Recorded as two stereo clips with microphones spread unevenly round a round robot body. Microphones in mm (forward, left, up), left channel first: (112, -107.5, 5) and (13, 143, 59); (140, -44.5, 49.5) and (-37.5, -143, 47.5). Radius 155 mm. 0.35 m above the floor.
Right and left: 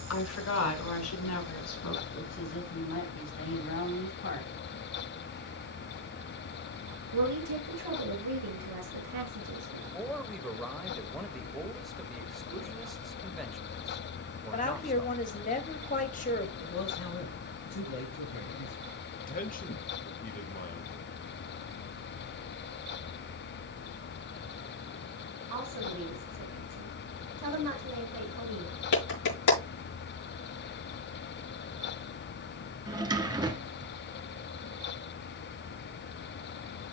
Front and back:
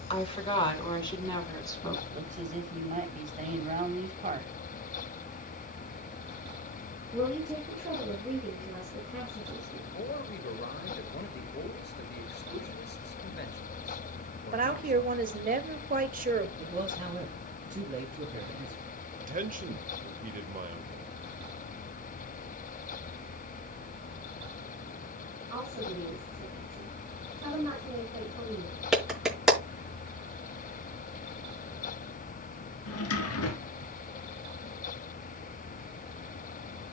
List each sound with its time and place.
0.1 s a woman speaking: 35° right, 5 m; by 2.0 s 45° right, 5 m
2.1 s a man speaking: 100° right, 3 m
7.1 s a woman speaking: 120° left, 5.5 m
9.9 s a man speaking: 10° left, 1.8 m
14.5 s a woman speaking: 115° right, 2.0 m
16.6 s a man speaking: 100° right, 3.5 m
19.2 s a man speaking: 110° right, 1.5 m
25.5 s a woman speaking: 130° left, 5.5 m
28.9 s a clap: 65° right, 4.5 m
32.9 s a drawer: 35° left, 1.7 m